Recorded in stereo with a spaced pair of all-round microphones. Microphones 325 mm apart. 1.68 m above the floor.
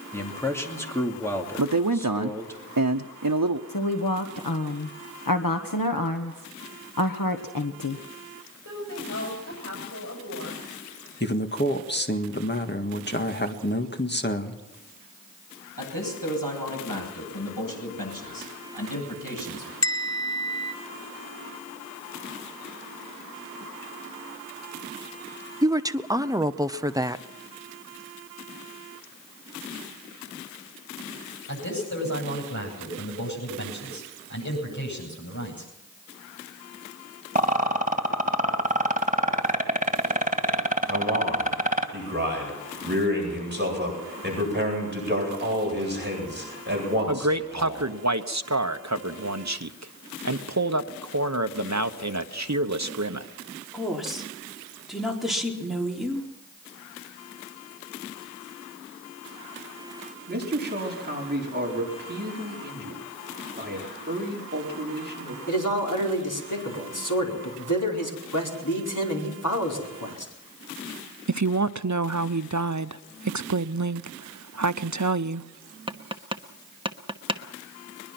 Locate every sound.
0.1 s a man speaking: 10° left (ahead or behind), 2.5 m
1.6 s a man speaking: 85° right, 0.9 m
3.7 s a woman speaking: 90° left, 1.4 m
8.7 s a woman speaking: 55° right (ahead or behind), 6 m
11.2 s a man speaking: 30° left (ahead or behind), 1.8 m
15.8 s a man speaking: 85° left, 10 m
19.8 s a bell: 50° left (ahead or behind), 1.8 m
25.6 s a woman speaking: 10° right (ahead or behind), 0.8 m
31.5 s a man speaking: 60° left (ahead or behind), 9.5 m
37.4 s a rattle: 25° right (ahead or behind), 2.0 m
40.9 s a man speaking: 30° right (ahead or behind), 8.5 m
47.1 s a man speaking: 55° right (ahead or behind), 1.2 m
53.7 s a woman speaking: centre (ahead or behind), 4 m
60.3 s a man speaking: 30° right (ahead or behind), 5 m
65.5 s a man speaking: 70° left (ahead or behind), 5 m
71.3 s a woman speaking: 60° right (ahead or behind), 0.7 m
75.9 s tapping: 15° right (ahead or behind), 1.2 m